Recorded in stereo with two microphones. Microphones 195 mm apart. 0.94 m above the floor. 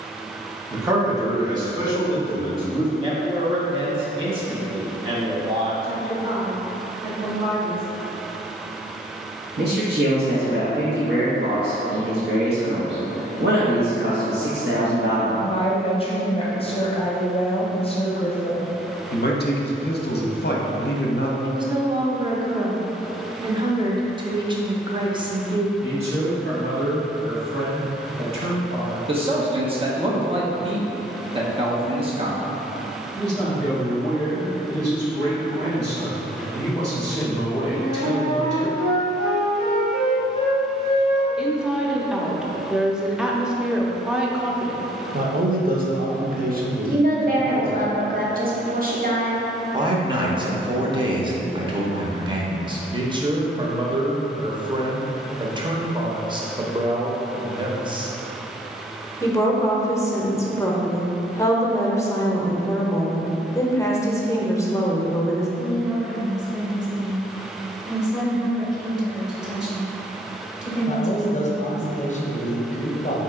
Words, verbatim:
The carpenter has special implements move network nets instantly and robot. Mister Chills has about fifty rare clocks in its various colors. One of these cost me six thousand dollars. My Benjamin met Mister Aguilera, Mister Griffin. He might take his pistols and fight, but even now... He's no longer a girl. I'm honored to meet you with grace and beauty. You too, your mother, your friend, have turned on. The substance that looked like heat that fell from the sky. He's not Governor Ware. It is his great-grandson. And he mustn't send him away to tell no tale. Inside and out, there is an atmosphere of quiet confidence. Not only does the occupation... Do you know the burial twelve o'clock just before she died? Five nights and four days, I told my companions. You too, our mother, her friend, have turned upon us a brow of menace. He broke off his sentence abruptly, held the letter silently for a moment, then passed his finger slowly over the... Holy Mother said his name. When sudden hunger came to her to touch him. To Not only does the occupation lead you to God,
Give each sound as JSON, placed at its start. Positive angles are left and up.
{"t": 0.7, "sound": "a man speaking", "side_deg": -10, "distance_m": 0.8}
{"t": 3.0, "sound": "a man speaking", "side_deg": -30, "distance_m": 0.9}
{"t": 5.8, "sound": "a woman speaking", "side_deg": -30, "distance_m": 1.6}
{"t": 9.6, "sound": "a man speaking", "side_deg": -50, "distance_m": 0.9}
{"t": 15.3, "sound": "a woman speaking", "side_deg": 30, "distance_m": 0.7}
{"t": 19.1, "sound": "a man speaking", "side_deg": 55, "distance_m": 0.6}
{"t": 21.4, "sound": "a woman speaking", "side_deg": -25, "distance_m": 0.6}
{"t": 25.8, "sound": "a man speaking", "side_deg": -75, "distance_m": 1.5}
{"t": 29.1, "sound": "a man speaking", "side_deg": -25, "distance_m": 0.8}
{"t": 33.1, "sound": "a man speaking", "side_deg": 20, "distance_m": 2.0}
{"t": 37.7, "sound": "a flute", "side_deg": -55, "distance_m": 1.7}
{"t": 41.4, "sound": "a woman speaking", "side_deg": -5, "distance_m": 0.5}
{"t": 45.1, "sound": "a man speaking", "side_deg": -45, "distance_m": 0.6}
{"t": 46.9, "sound": "a woman speaking", "side_deg": -45, "distance_m": 0.8}
{"t": 49.7, "sound": "a man speaking", "side_deg": -25, "distance_m": 0.7}
{"t": 52.9, "sound": "a man speaking", "side_deg": -25, "distance_m": 0.6}
{"t": 59.2, "sound": "a woman speaking", "side_deg": 15, "distance_m": 0.6}
{"t": 65.6, "sound": "a woman speaking", "side_deg": 0, "distance_m": 0.8}
{"t": 70.9, "sound": "a man speaking", "side_deg": 35, "distance_m": 0.6}